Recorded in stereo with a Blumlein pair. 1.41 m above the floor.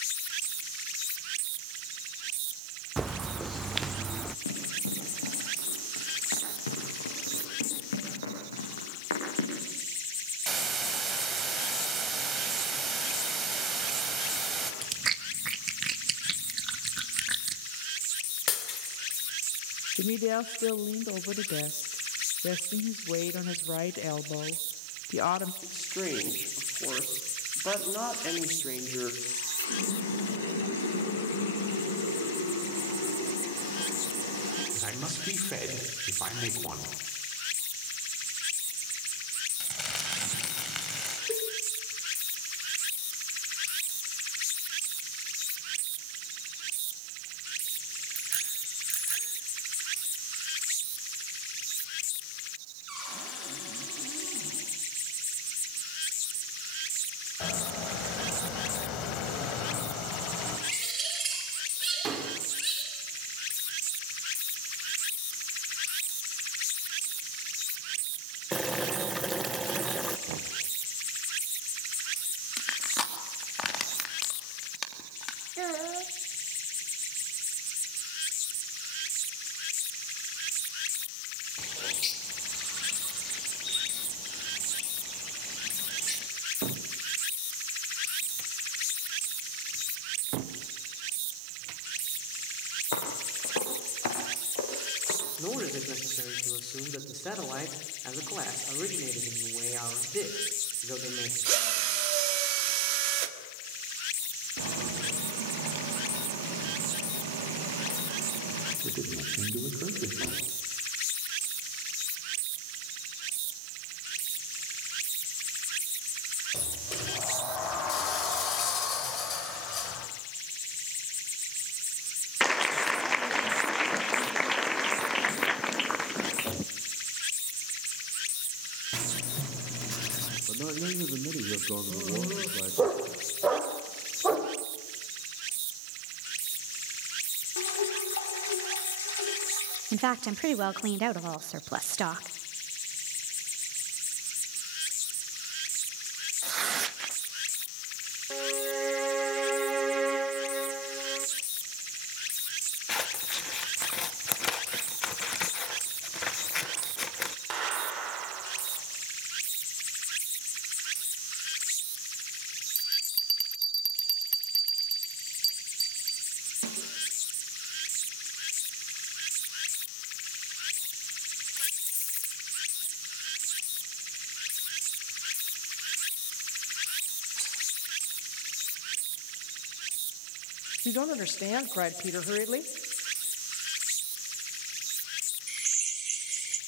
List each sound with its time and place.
3.0 s a bird: 10° right, 0.9 m
4.5 s running footsteps: 65° left, 6.5 m
10.5 s a hiss: 15° right, 4.5 m
14.8 s chewing: 20° right, 1.7 m
18.5 s breaking glass: 30° left, 2.5 m
19.9 s a woman speaking: 55° left, 0.5 m
25.6 s a woman speaking: 10° left, 4 m
29.2 s a running tap: 65° left, 5 m
34.7 s a man speaking: 10° right, 5 m
39.6 s crumpling: 15° left, 3.5 m
41.3 s a cowbell: 10° left, 6 m
48.1 s a bicycle bell: 25° right, 6 m
52.9 s a cupboard door: 25° right, 9 m
57.4 s a squeak: 35° left, 3.5 m
60.7 s a bird: 15° right, 3.5 m
62.0 s a door slam: 25° right, 3 m
68.5 s boiling: 5° right, 1.4 m
70.3 s knocking: 45° right, 1.6 m
72.6 s crushing: 20° left, 3 m
75.6 s a child speaking: 40° right, 1.1 m
81.6 s a bird: 20° left, 2.5 m
86.6 s a cupboard door: 45° right, 1.4 m
92.9 s footsteps: 55° left, 7.5 m
95.4 s a man speaking: 10° left, 4.5 m
101.5 s a drill: 45° right, 1.9 m
104.6 s boiling: 55° right, 3.5 m
108.8 s a man speaking: 30° right, 4.5 m
110.2 s a gunshot: 40° right, 3.5 m
116.5 s a sliding door: 30° left, 4.5 m
122.4 s a clap: 5° left, 0.7 m
128.9 s writing: 10° right, 2.5 m
130.5 s a man speaking: 30° right, 1.7 m
131.9 s a dog barking: 15° right, 3 m
137.6 s dripping: 65° left, 1.7 m
139.9 s a woman speaking: 45° right, 0.7 m
146.4 s tearing paper: 25° right, 0.7 m
148.3 s a violin: 15° right, 1.0 m
152.9 s scissors: 15° left, 0.8 m
157.5 s a clap: 25° right, 5 m
162.8 s a bell: 15° right, 1.2 m
166.6 s a snare drum: 65° right, 2.5 m
171.6 s keys jangling: 25° left, 1.4 m
177.4 s cutlery clinking: 35° right, 8 m
180.8 s a man speaking: 55° left, 0.8 m
185.5 s a drill: 20° right, 3.5 m